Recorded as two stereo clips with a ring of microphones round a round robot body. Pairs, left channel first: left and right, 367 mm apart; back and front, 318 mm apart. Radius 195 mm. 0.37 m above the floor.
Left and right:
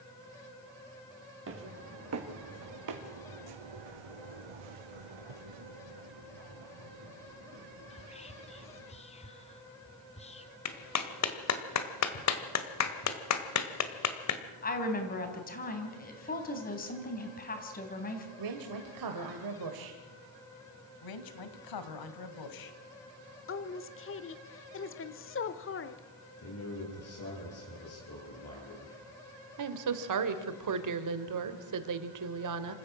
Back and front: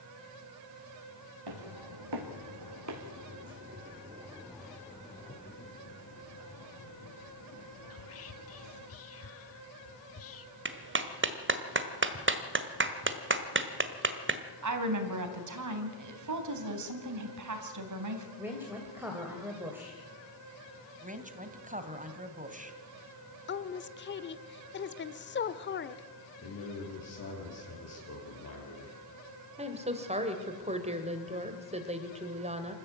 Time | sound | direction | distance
1.5 | footsteps | 30° right | 3 m
7.9 | whispering | 160° left | 1.6 m
10.7 | a clap | 50° left | 1.6 m
14.6 | a woman speaking | 25° left | 3 m
18.4 | a woman speaking | 85° right | 2 m
21.0 | a woman speaking | 65° left | 2 m
23.5 | a woman speaking | 135° left | 1.1 m
26.4 | a man speaking | 140° left | 9 m
29.6 | a woman speaking | 70° right | 1.7 m